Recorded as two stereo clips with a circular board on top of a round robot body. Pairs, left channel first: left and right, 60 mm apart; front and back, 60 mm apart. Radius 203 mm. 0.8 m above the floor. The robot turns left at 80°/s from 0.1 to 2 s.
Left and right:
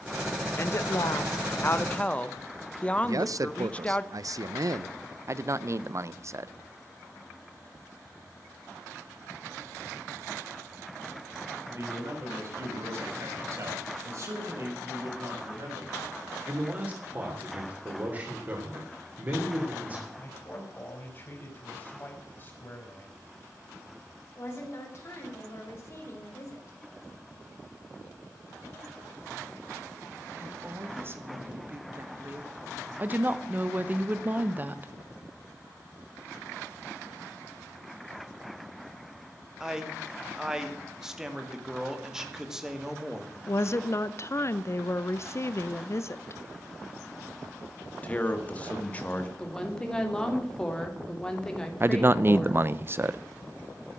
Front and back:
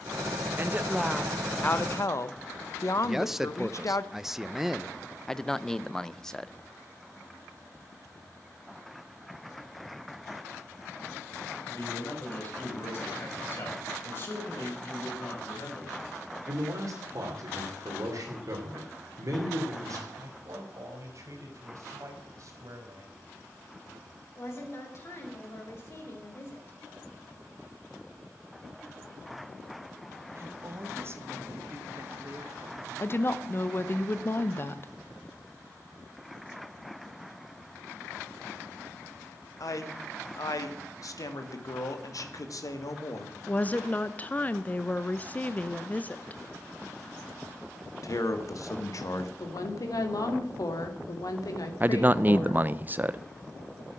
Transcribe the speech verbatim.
And at last, out of hell, the onlooker yes, reached out. I see a man. I did not need the money, he said. You remember the three rules and certainly you would not remember. In the last plot against the Russian government, many of these... Before Paul, he treated to a fight with a square leg. Was it not time they were receiving a visit? I've always wanted you that way. I do not know whether you would mind that. I... I... stammered the girl, and she could say no more. Was it not time they were receiving a visit? Tear of the film chart. The one thing I longed for, the one thing I... I did not need the money, he said.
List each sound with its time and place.
0.6 s a woman speaking: 135° left, 1.1 m; by 4.0 s 25° left, 1.1 m
3.0 s a man speaking: 95° right, 0.7 m
5.3 s a man speaking: 80° right, 0.8 m
11.7 s a man speaking: 50° right, 7 m
16.5 s a man speaking: 145° right, 3 m
20.2 s a man speaking: 150° left, 4.5 m
24.4 s a woman speaking: 40° left, 5 m
30.4 s a woman speaking: 140° right, 2 m
33.0 s a woman speaking: 35° right, 1.4 m
39.6 s a man speaking: 10° right, 2.5 m
43.5 s a woman speaking: 60° left, 0.9 m
48.0 s a man speaking: 25° left, 1.7 m
49.4 s a woman speaking: 10° left, 3 m
51.8 s a man speaking: 130° right, 0.6 m